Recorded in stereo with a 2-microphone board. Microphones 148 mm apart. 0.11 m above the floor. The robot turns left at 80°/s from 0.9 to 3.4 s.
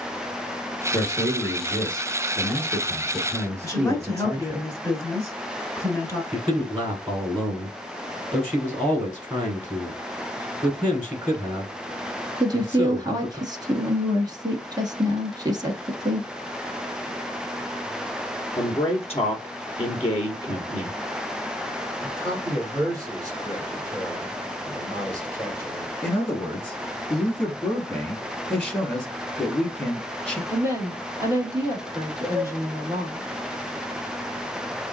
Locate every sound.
0.9 s a man speaking: 20° left (ahead or behind), 1.3 m; by 4.6 s 20° right (ahead or behind), 1.3 m
3.6 s a woman speaking: 20° left (ahead or behind), 1.4 m
6.3 s a man speaking: 20° right (ahead or behind), 1.5 m
12.4 s a woman speaking: 25° right (ahead or behind), 1.3 m
18.6 s a woman speaking: 15° left (ahead or behind), 1.3 m
22.0 s a man speaking: 25° right (ahead or behind), 3.5 m
26.0 s a man speaking: 10° left (ahead or behind), 2 m
30.5 s a woman speaking: 20° right (ahead or behind), 2.5 m
32.3 s a flute: 20° left (ahead or behind), 1.4 m